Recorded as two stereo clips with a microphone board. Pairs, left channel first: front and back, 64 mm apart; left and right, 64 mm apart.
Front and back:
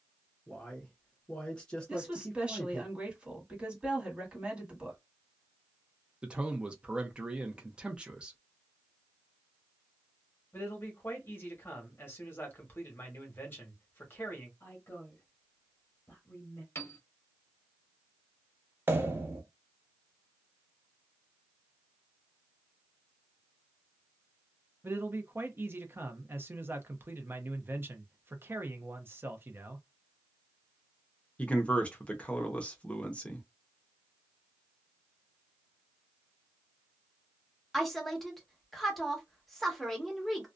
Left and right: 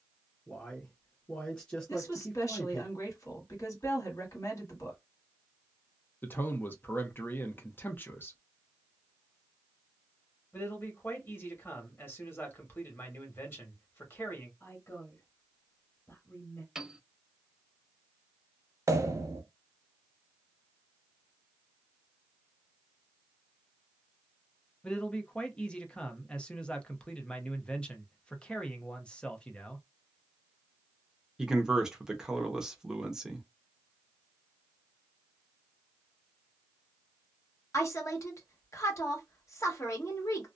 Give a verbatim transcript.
Why? Why, it's just This like was especially ungrateful, because Bell had recommended the book. The tone was peremptory and contemptuous. But it'll be quite easy to come as soon as I've completed my new invention for carrying. I go. But remember. But it'll be quite easy to come as soon as I've completed my new invention for carrying one's self, you know. He conversed with a colorless fluency. Isolated, cut off, suffering in rig.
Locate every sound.
0.5 s a man speaking: 45° left, 0.8 m
1.9 s a woman speaking: 110° left, 1.6 m
6.2 s a man speaking: 115° left, 0.7 m
10.5 s a man speaking: 50° left, 1.1 m
14.6 s a woman speaking: 45° left, 1.2 m
16.8 s a piano: 15° right, 0.6 m
18.9 s a pop: 125° right, 0.6 m
24.8 s a man speaking: 155° left, 0.6 m
31.4 s a man speaking: 30° right, 0.7 m
37.7 s a woman speaking: 85° left, 1.1 m